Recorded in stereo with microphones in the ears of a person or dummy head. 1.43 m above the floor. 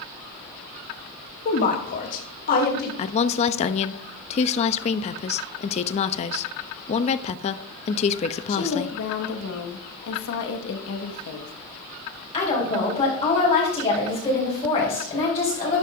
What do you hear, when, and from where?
1.4 s a woman speaking: 45° left (ahead or behind), 1.3 m; by 2.9 s 55° left (ahead or behind), 3 m
3.0 s a woman speaking: 35° left (ahead or behind), 0.5 m
8.5 s a woman speaking: 70° left (ahead or behind), 1.5 m
12.3 s a woman speaking: 35° left (ahead or behind), 4 m